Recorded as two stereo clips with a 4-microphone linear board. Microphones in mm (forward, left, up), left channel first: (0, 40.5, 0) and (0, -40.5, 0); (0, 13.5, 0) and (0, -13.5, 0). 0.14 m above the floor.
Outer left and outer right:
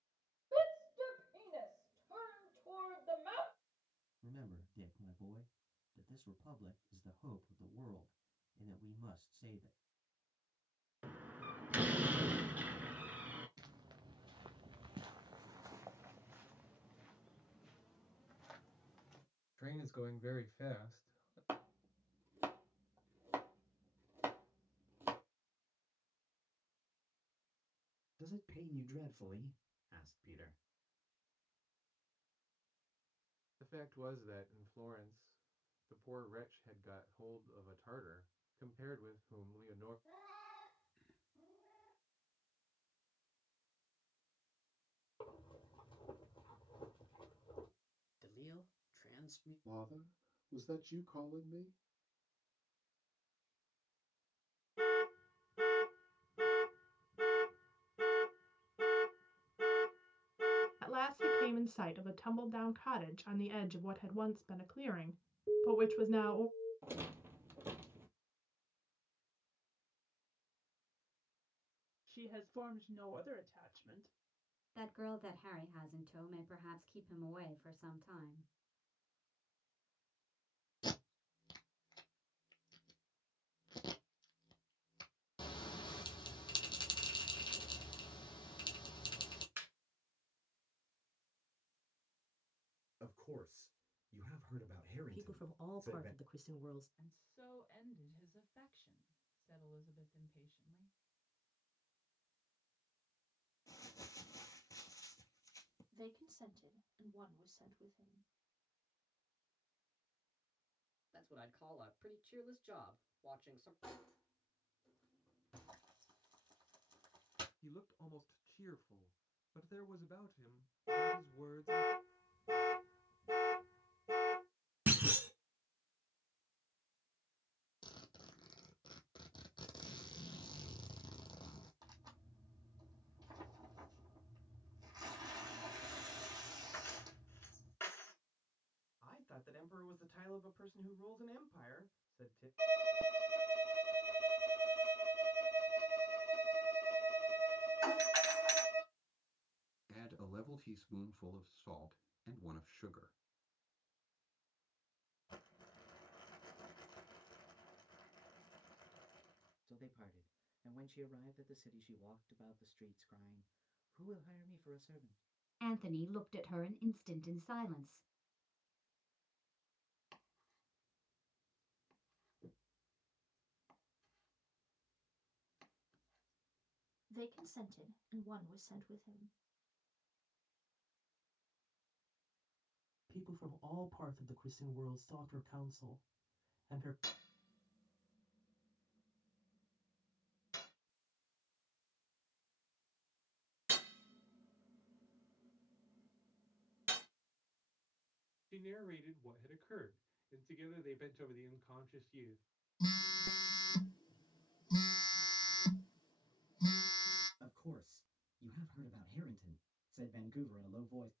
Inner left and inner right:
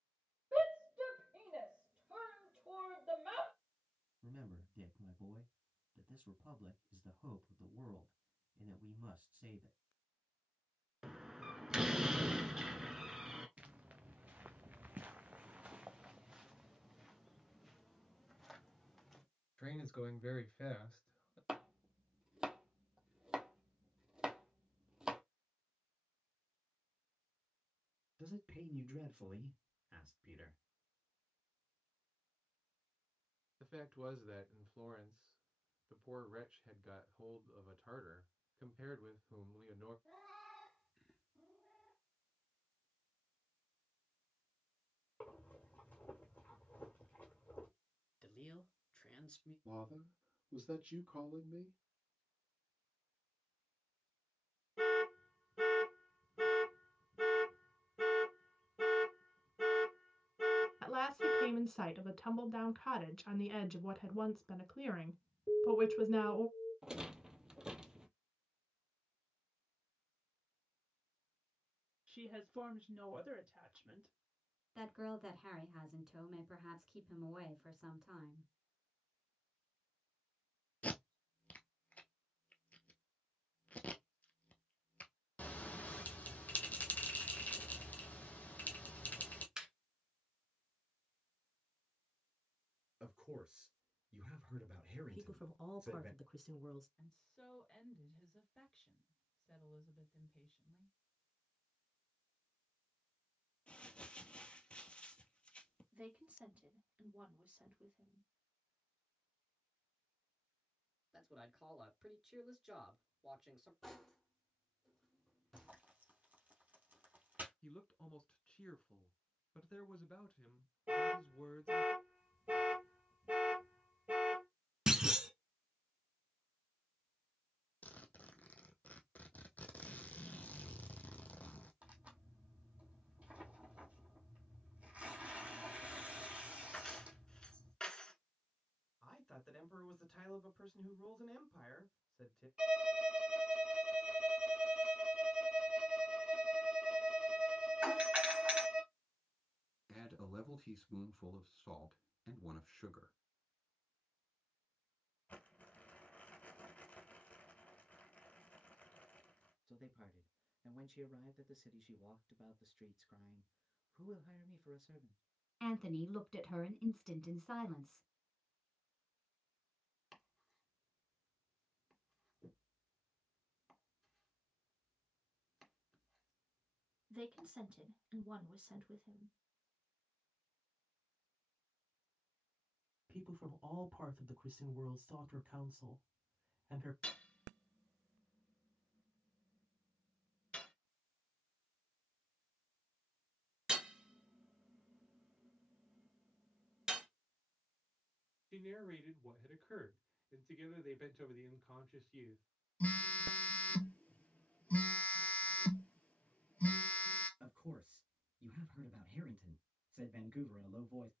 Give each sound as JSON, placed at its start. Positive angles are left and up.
{"t": 0.5, "sound": "a shout", "side_deg": -60, "distance_m": 2.5}
{"t": 4.2, "sound": "a man speaking", "side_deg": -65, "distance_m": 3.0}
{"t": 11.0, "sound": "a door slam", "side_deg": -20, "distance_m": 1.1}
{"t": 13.6, "sound": "footsteps", "side_deg": -55, "distance_m": 1.0}
{"t": 19.6, "sound": "a man speaking", "side_deg": 40, "distance_m": 2.0}
{"t": 21.5, "sound": "chopping", "side_deg": -25, "distance_m": 0.9}
{"t": 28.2, "sound": "a man speaking", "side_deg": -45, "distance_m": 2.0}
{"t": 33.6, "sound": "a man speaking", "side_deg": -35, "distance_m": 1.5}
{"t": 40.0, "sound": "a cat meowing", "side_deg": 5, "distance_m": 1.2}
{"t": 45.2, "sound": "breathing", "side_deg": 85, "distance_m": 2.0}
{"t": 48.2, "sound": "a man speaking", "side_deg": 40, "distance_m": 1.6}
{"t": 49.6, "sound": "a man speaking", "side_deg": -50, "distance_m": 2.5}
{"t": 54.8, "sound": "an alarm", "side_deg": 5, "distance_m": 1.6}
{"t": 60.8, "sound": "a woman speaking", "side_deg": 10, "distance_m": 1.1}
{"t": 65.5, "sound": "an alarm", "side_deg": 10, "distance_m": 3.0}
{"t": 66.8, "sound": "a rattle", "side_deg": -30, "distance_m": 0.7}
{"t": 72.1, "sound": "a woman speaking", "side_deg": -40, "distance_m": 2.0}
{"t": 74.8, "sound": "a woman speaking", "side_deg": -15, "distance_m": 1.9}
{"t": 80.8, "sound": "tape being pulled", "side_deg": 65, "distance_m": 0.8}
{"t": 85.4, "sound": "a bell", "side_deg": 80, "distance_m": 1.0}
{"t": 89.6, "sound": "laughter", "side_deg": -25, "distance_m": 1.3}
{"t": 93.0, "sound": "a man speaking", "side_deg": -30, "distance_m": 2.0}
{"t": 95.1, "sound": "a woman speaking", "side_deg": 0, "distance_m": 1.4}
{"t": 97.0, "sound": "a woman speaking", "side_deg": 20, "distance_m": 2.5}
{"t": 103.7, "sound": "crumpling", "side_deg": 45, "distance_m": 1.0}
{"t": 105.9, "sound": "a woman speaking", "side_deg": -60, "distance_m": 2.5}
{"t": 111.1, "sound": "a man speaking", "side_deg": -20, "distance_m": 2.5}
{"t": 113.8, "sound": "cutlery clinking", "side_deg": 5, "distance_m": 2.5}
{"t": 115.6, "sound": "frying", "side_deg": -70, "distance_m": 2.5}
{"t": 117.6, "sound": "a man speaking", "side_deg": 35, "distance_m": 1.2}
{"t": 120.9, "sound": "an alarm", "side_deg": -45, "distance_m": 2.5}
{"t": 124.9, "sound": "a clunk", "side_deg": -25, "distance_m": 0.9}
{"t": 127.8, "sound": "a zipper", "side_deg": 85, "distance_m": 0.8}
{"t": 131.8, "sound": "tearing paper", "side_deg": -55, "distance_m": 1.9}
{"t": 136.7, "sound": "keys jangling", "side_deg": 30, "distance_m": 1.0}
{"t": 139.0, "sound": "a man speaking", "side_deg": 20, "distance_m": 1.9}
{"t": 142.6, "sound": "a violin", "side_deg": -30, "distance_m": 1.2}
{"t": 147.8, "sound": "a doorbell", "side_deg": -45, "distance_m": 3.0}
{"t": 149.9, "sound": "a man speaking", "side_deg": 0, "distance_m": 1.1}
{"t": 155.3, "sound": "crumpling", "side_deg": 65, "distance_m": 2.5}
{"t": 159.7, "sound": "a man speaking", "side_deg": -10, "distance_m": 1.9}
{"t": 165.6, "sound": "a woman speaking", "side_deg": 5, "distance_m": 1.2}
{"t": 170.1, "sound": "chopping", "side_deg": -5, "distance_m": 2.0}
{"t": 177.1, "sound": "a woman speaking", "side_deg": -40, "distance_m": 2.0}
{"t": 183.1, "sound": "a woman speaking", "side_deg": -60, "distance_m": 3.0}
{"t": 187.0, "sound": "hammering", "side_deg": 45, "distance_m": 1.3}
{"t": 193.7, "sound": "hammering", "side_deg": -30, "distance_m": 1.7}
{"t": 198.5, "sound": "a man speaking", "side_deg": 0, "distance_m": 2.5}
{"t": 202.8, "sound": "a phone buzzing", "side_deg": 70, "distance_m": 0.6}
{"t": 207.4, "sound": "a man speaking", "side_deg": -55, "distance_m": 3.0}